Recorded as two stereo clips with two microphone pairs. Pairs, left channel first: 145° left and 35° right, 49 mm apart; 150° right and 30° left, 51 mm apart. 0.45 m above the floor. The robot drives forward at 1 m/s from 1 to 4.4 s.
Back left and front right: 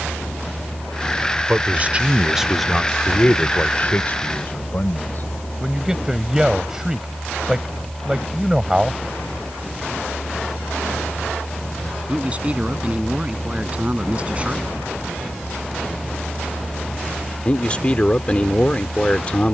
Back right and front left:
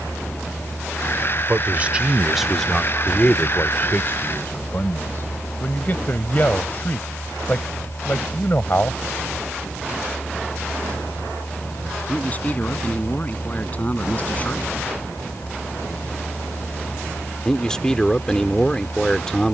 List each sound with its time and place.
1.5 s a man speaking: 5° right; by 5.3 s 175° right
5.6 s a man speaking: 105° right
12.1 s a man speaking: 95° right
17.4 s a man speaking: 155° left